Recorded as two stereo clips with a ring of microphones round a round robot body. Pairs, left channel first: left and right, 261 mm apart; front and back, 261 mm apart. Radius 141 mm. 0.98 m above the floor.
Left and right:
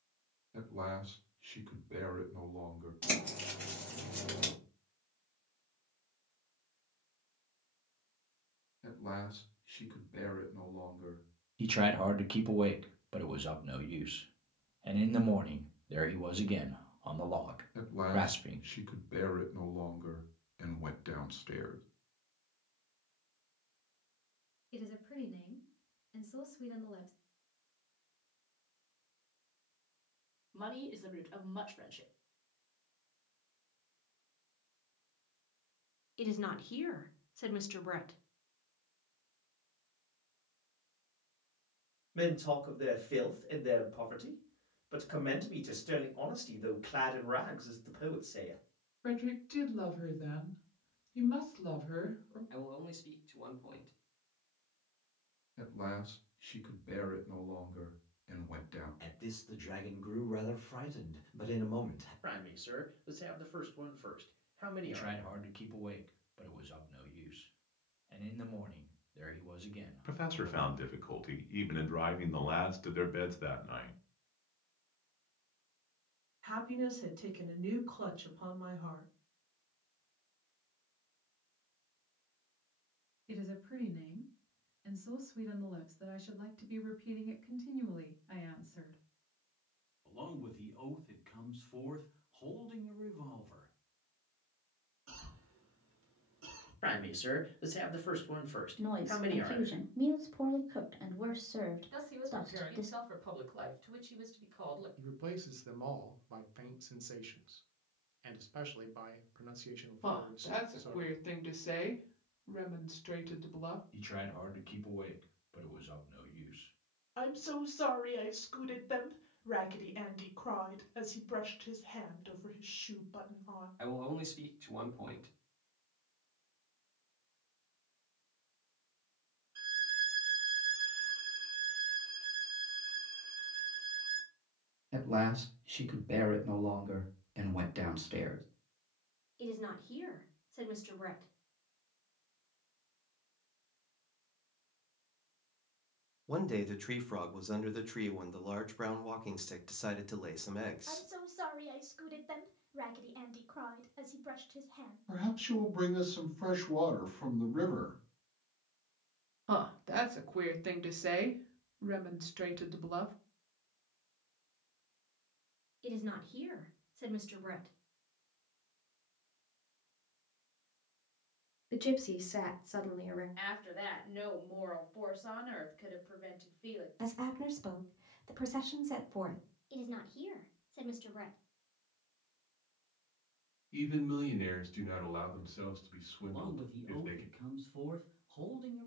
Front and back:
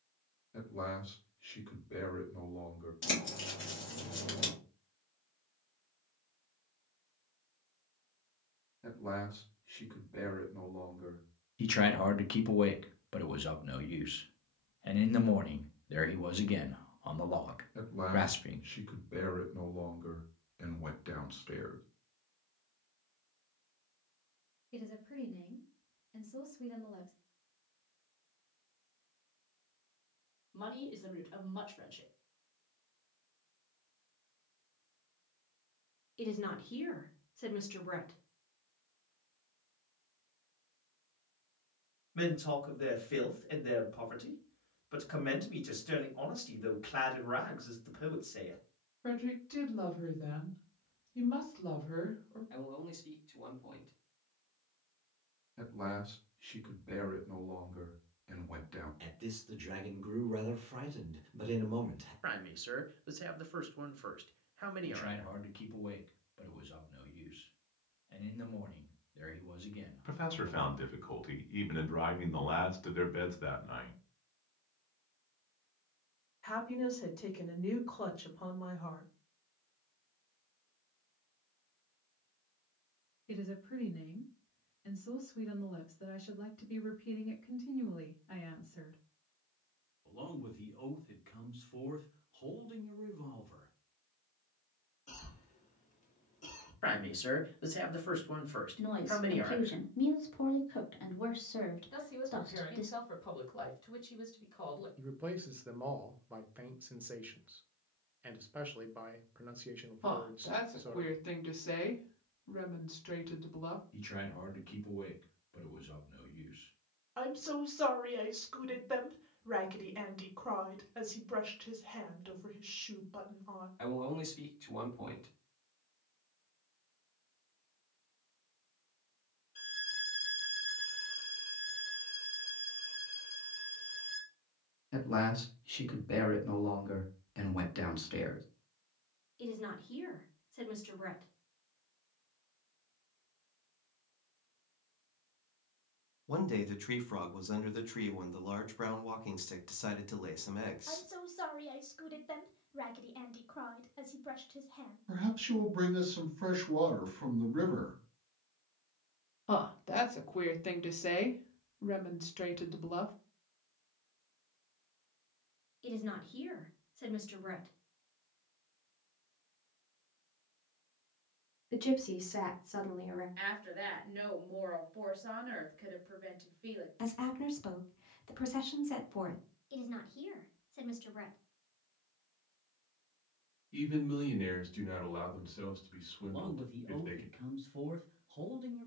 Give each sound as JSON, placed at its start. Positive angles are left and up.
{"t": 0.5, "sound": "a man speaking", "azimuth_deg": -30, "distance_m": 1.3}
{"t": 3.0, "sound": "a bird", "azimuth_deg": 10, "distance_m": 1.1}
{"t": 8.8, "sound": "a man speaking", "azimuth_deg": 75, "distance_m": 1.0}
{"t": 11.6, "sound": "a man speaking", "azimuth_deg": -25, "distance_m": 0.5}
{"t": 17.8, "sound": "a man speaking", "azimuth_deg": 65, "distance_m": 0.7}
{"t": 24.7, "sound": "a woman speaking", "azimuth_deg": 60, "distance_m": 1.4}
{"t": 30.5, "sound": "a woman speaking", "azimuth_deg": 0, "distance_m": 2.0}
{"t": 36.2, "sound": "a woman speaking", "azimuth_deg": 65, "distance_m": 0.5}
{"t": 42.1, "sound": "a man speaking", "azimuth_deg": 30, "distance_m": 1.5}
{"t": 49.0, "sound": "a woman speaking", "azimuth_deg": 60, "distance_m": 1.5}
{"t": 52.5, "sound": "a man speaking", "azimuth_deg": 50, "distance_m": 1.6}
{"t": 55.6, "sound": "a man speaking", "azimuth_deg": 90, "distance_m": 0.9}
{"t": 59.0, "sound": "a man speaking", "azimuth_deg": 155, "distance_m": 0.6}
{"t": 62.2, "sound": "a man speaking", "azimuth_deg": -160, "distance_m": 0.6}
{"t": 64.8, "sound": "a man speaking", "azimuth_deg": 0, "distance_m": 0.8}
{"t": 70.0, "sound": "a man speaking", "azimuth_deg": 45, "distance_m": 0.6}
{"t": 76.4, "sound": "a woman speaking", "azimuth_deg": -55, "distance_m": 1.1}
{"t": 83.3, "sound": "a woman speaking", "azimuth_deg": -10, "distance_m": 1.8}
{"t": 90.0, "sound": "a man speaking", "azimuth_deg": -5, "distance_m": 1.5}
{"t": 95.1, "sound": "a cough", "azimuth_deg": -60, "distance_m": 1.1}
{"t": 96.8, "sound": "a man speaking", "azimuth_deg": 25, "distance_m": 1.2}
{"t": 98.8, "sound": "a woman speaking", "azimuth_deg": -10, "distance_m": 1.1}
{"t": 101.9, "sound": "a woman speaking", "azimuth_deg": -75, "distance_m": 1.3}
{"t": 105.0, "sound": "a man speaking", "azimuth_deg": -95, "distance_m": 0.5}
{"t": 110.0, "sound": "a woman speaking", "azimuth_deg": 25, "distance_m": 1.1}
{"t": 113.9, "sound": "a man speaking", "azimuth_deg": 15, "distance_m": 1.4}
{"t": 117.2, "sound": "a woman speaking", "azimuth_deg": 100, "distance_m": 0.8}
{"t": 123.8, "sound": "a man speaking", "azimuth_deg": -10, "distance_m": 1.7}
{"t": 129.6, "sound": "a violin", "azimuth_deg": -65, "distance_m": 0.8}
{"t": 134.9, "sound": "a man speaking", "azimuth_deg": -25, "distance_m": 1.1}
{"t": 139.4, "sound": "a woman speaking", "azimuth_deg": 10, "distance_m": 1.6}
{"t": 146.3, "sound": "a man speaking", "azimuth_deg": 0, "distance_m": 0.6}
{"t": 150.9, "sound": "a woman speaking", "azimuth_deg": -40, "distance_m": 0.6}
{"t": 155.1, "sound": "a man speaking", "azimuth_deg": 180, "distance_m": 0.9}
{"t": 159.5, "sound": "a woman speaking", "azimuth_deg": -60, "distance_m": 0.6}
{"t": 165.8, "sound": "a woman speaking", "azimuth_deg": -40, "distance_m": 1.1}
{"t": 171.7, "sound": "a woman speaking", "azimuth_deg": 45, "distance_m": 0.8}
{"t": 173.4, "sound": "a woman speaking", "azimuth_deg": 165, "distance_m": 0.9}
{"t": 177.0, "sound": "a woman speaking", "azimuth_deg": -15, "distance_m": 0.9}
{"t": 179.7, "sound": "a woman speaking", "azimuth_deg": 20, "distance_m": 0.8}
{"t": 183.7, "sound": "a man speaking", "azimuth_deg": 50, "distance_m": 1.2}
{"t": 186.2, "sound": "a man speaking", "azimuth_deg": -120, "distance_m": 0.7}